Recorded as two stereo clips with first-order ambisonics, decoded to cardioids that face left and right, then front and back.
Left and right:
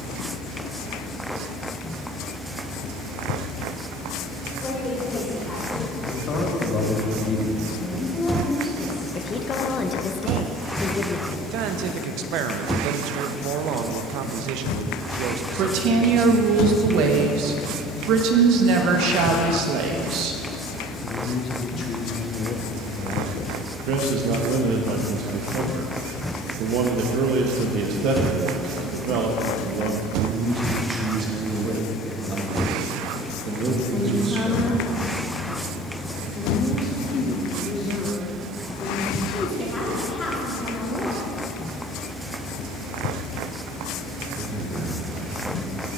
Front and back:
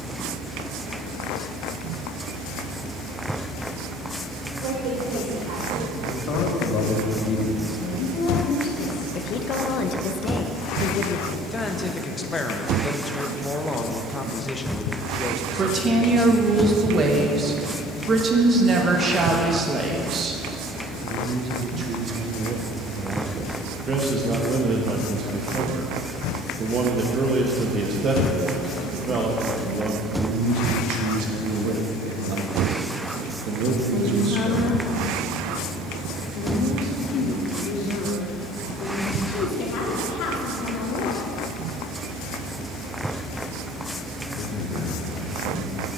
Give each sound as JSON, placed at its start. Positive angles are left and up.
{"t": 4.6, "sound": "a woman speaking", "azimuth_deg": 165, "distance_m": 4.0}
{"t": 5.9, "sound": "a man speaking", "azimuth_deg": 35, "distance_m": 1.9}
{"t": 7.8, "sound": "a woman speaking", "azimuth_deg": 15, "distance_m": 1.6}
{"t": 9.2, "sound": "a woman speaking", "azimuth_deg": 25, "distance_m": 0.7}
{"t": 11.5, "sound": "a man speaking", "azimuth_deg": -75, "distance_m": 0.8}
{"t": 15.6, "sound": "a woman speaking", "azimuth_deg": -115, "distance_m": 1.3}
{"t": 21.0, "sound": "a man speaking", "azimuth_deg": 125, "distance_m": 0.7}
{"t": 23.9, "sound": "a man speaking", "azimuth_deg": -115, "distance_m": 1.0}
{"t": 30.1, "sound": "a man speaking", "azimuth_deg": -150, "distance_m": 1.2}
{"t": 33.9, "sound": "a woman speaking", "azimuth_deg": 25, "distance_m": 2.5}
{"t": 39.3, "sound": "a woman speaking", "azimuth_deg": 15, "distance_m": 2.5}
{"t": 44.3, "sound": "a man speaking", "azimuth_deg": -30, "distance_m": 1.7}